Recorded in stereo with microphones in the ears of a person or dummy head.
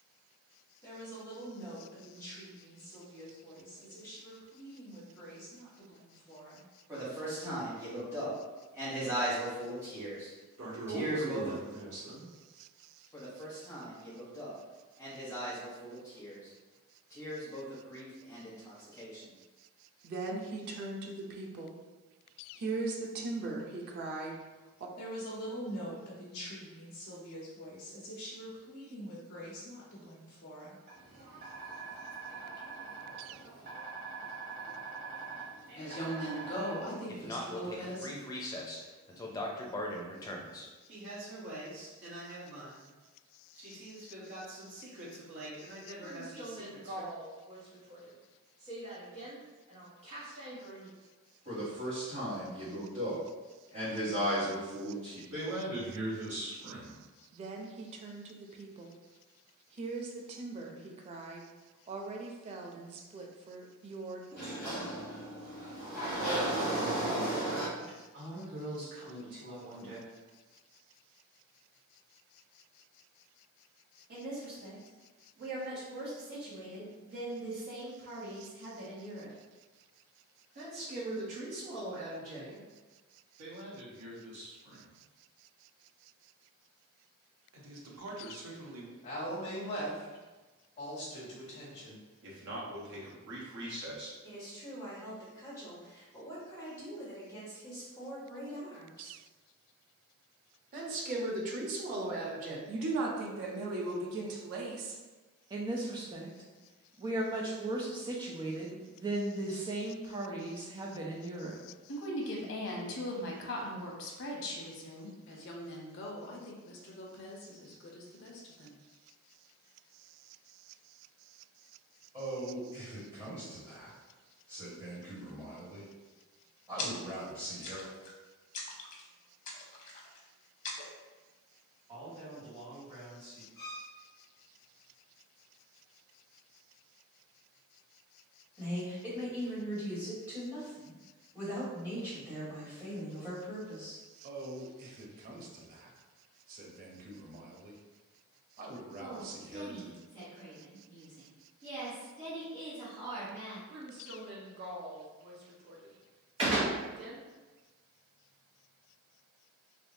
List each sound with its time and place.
0.8 s a woman speaking: 15° left (ahead or behind), 1.4 m
6.9 s a man speaking: 10° right (ahead or behind), 1.6 m
10.6 s a man speaking: 80° right, 1.7 m
13.1 s a man speaking: 15° left (ahead or behind), 1.0 m
20.0 s a woman speaking: 55° right (ahead or behind), 0.6 m
25.0 s a woman speaking: 55° left (ahead or behind), 1.1 m
30.9 s tapping: 55° right (ahead or behind), 1.3 m
35.8 s a woman speaking: 35° left (ahead or behind), 1.6 m
37.1 s a man speaking: 20° left (ahead or behind), 0.5 m
40.9 s a man speaking: 60° right (ahead or behind), 1.2 m
46.0 s a woman speaking: 25° right (ahead or behind), 1.5 m
51.5 s a man speaking: 35° right (ahead or behind), 1.7 m
55.3 s a man speaking: 60° right (ahead or behind), 2.0 m
57.3 s a woman speaking: 35° right (ahead or behind), 0.5 m
64.3 s a sliding door: 5° left (ahead or behind), 1.5 m
67.8 s a woman speaking: 40° right (ahead or behind), 1.9 m
74.1 s a woman speaking: 50° right (ahead or behind), 1.5 m
80.5 s a man speaking: 40° right (ahead or behind), 1.0 m
83.4 s a man speaking: 60° right (ahead or behind), 1.4 m
87.5 s a man speaking: 80° right, 1.0 m
89.0 s a woman speaking: 35° left (ahead or behind), 1.4 m
92.2 s a man speaking: 60° right (ahead or behind), 1.0 m
94.2 s a woman speaking: 20° left (ahead or behind), 1.6 m
100.7 s a man speaking: 45° right (ahead or behind), 0.7 m
102.7 s a woman speaking: 60° right (ahead or behind), 0.6 m
105.5 s a woman speaking: 20° right (ahead or behind), 0.6 m
111.9 s a woman speaking: 70° left (ahead or behind), 0.9 m
115.3 s a woman speaking: 55° left (ahead or behind), 0.7 m
122.1 s a man speaking: 20° right (ahead or behind), 1.8 m
126.8 s a splash: 45° left (ahead or behind), 0.6 m
131.9 s a man speaking: 25° right (ahead or behind), 2.0 m
133.6 s a violin: 20° left (ahead or behind), 0.6 m
138.6 s a woman speaking: 5° right (ahead or behind), 1.8 m
144.2 s a man speaking: 50° right (ahead or behind), 0.8 m
149.0 s a woman speaking: 20° right (ahead or behind), 1.0 m
153.7 s a woman speaking: 45° right (ahead or behind), 0.7 m
156.4 s a gunshot: 25° right (ahead or behind), 0.9 m